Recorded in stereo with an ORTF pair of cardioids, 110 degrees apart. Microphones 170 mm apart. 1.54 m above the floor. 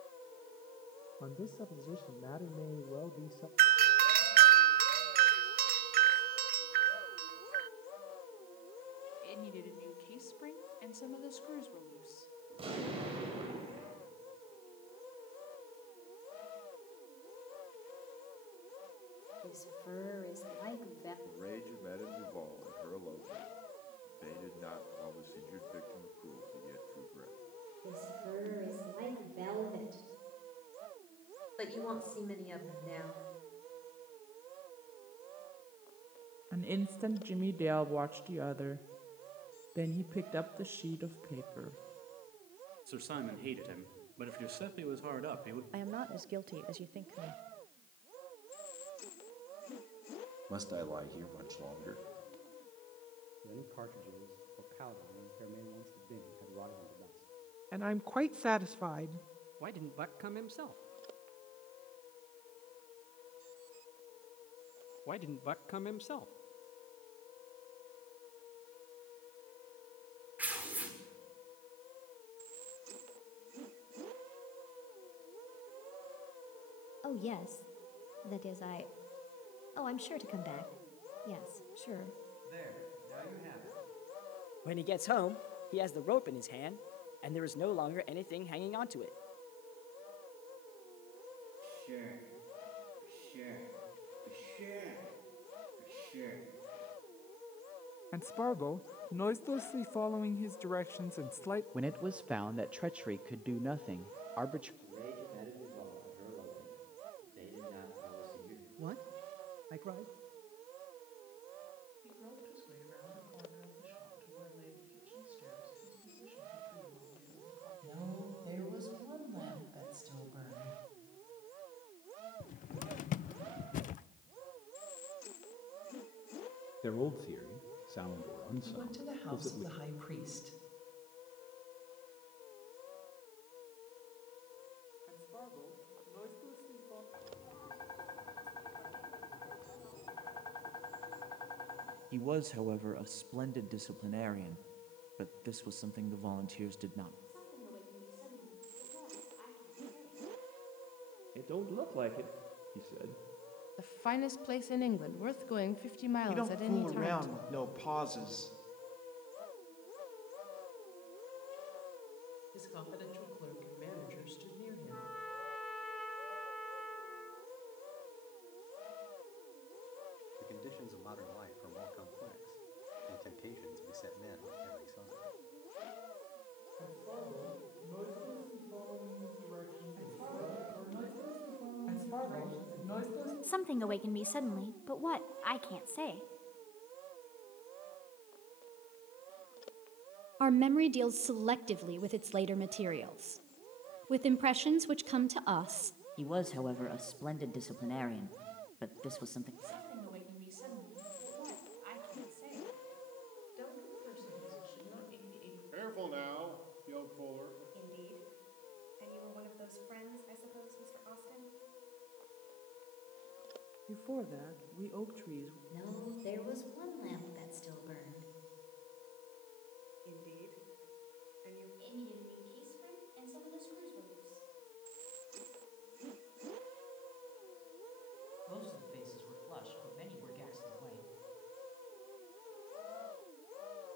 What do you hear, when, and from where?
1.2 s a man speaking: 25° left, 1.4 m
3.6 s a doorbell: 60° right, 0.7 m
9.2 s a woman speaking: 60° left, 3 m
12.5 s an explosion: 30° right, 9 m
19.4 s a woman speaking: 20° left, 3.5 m
21.2 s a man speaking: 15° left, 2.5 m
27.8 s a woman speaking: 60° right, 4.5 m
31.6 s a woman speaking: 5° left, 6 m
36.5 s a woman speaking: 15° right, 1.0 m
42.9 s a man speaking: 60° right, 2.5 m
45.7 s a woman speaking: 55° right, 1.0 m
50.5 s a man speaking: 20° right, 3 m
53.4 s a man speaking: 50° right, 1.7 m
57.7 s a woman speaking: 5° right, 0.8 m
59.6 s a man speaking: 60° right, 0.8 m
65.1 s a man speaking: 40° left, 0.8 m
70.4 s tearing paper: 10° right, 6 m
77.0 s a woman speaking: 40° left, 1.8 m
82.5 s a man speaking: 55° right, 9.5 m
84.7 s a man speaking: 60° left, 0.7 m
91.6 s a man speaking: 65° right, 4.5 m
98.1 s a man speaking: 15° left, 0.7 m
101.7 s a man speaking: 5° right, 0.6 m
104.8 s a man speaking: 50° right, 5.5 m
108.8 s a man speaking: 60° right, 1.0 m
112.0 s a woman speaking: 10° right, 9 m
117.8 s a woman speaking: 25° right, 9 m
122.4 s a cupboard door: 50° left, 0.7 m
126.8 s a man speaking: 20° left, 1.2 m
128.7 s a woman speaking: straight ahead, 7.5 m
135.1 s a man speaking: 10° left, 5.5 m
137.1 s tapping: 25° left, 4 m
142.1 s a man speaking: 55° right, 0.9 m
147.2 s a woman speaking: straight ahead, 7.5 m
151.3 s a man speaking: 50° right, 1.6 m
153.8 s a woman speaking: 55° left, 1.5 m
156.3 s a man speaking: 5° left, 3 m
162.5 s a woman speaking: 70° left, 6.5 m
164.9 s a trumpet: straight ahead, 3.5 m
170.4 s a man speaking: 20° left, 3 m
176.8 s a man speaking: 10° right, 8.5 m
180.0 s a man speaking: 60° right, 9.5 m
181.9 s a man speaking: 15° left, 9 m
183.4 s a woman speaking: 10° left, 1.5 m
190.4 s a woman speaking: 40° right, 1.1 m
196.2 s a man speaking: 5° left, 1.6 m
199.6 s a woman speaking: 60° right, 7.5 m
203.6 s a woman speaking: 55° left, 9 m
205.7 s a man speaking: 50° right, 3.5 m
207.7 s a woman speaking: 45° right, 7 m
213.9 s a woman speaking: 15° right, 2.5 m
215.7 s a woman speaking: 65° left, 7 m
220.1 s a woman speaking: 65° right, 5 m
221.8 s a woman speaking: 30° right, 10 m
228.5 s a man speaking: 5° left, 9.5 m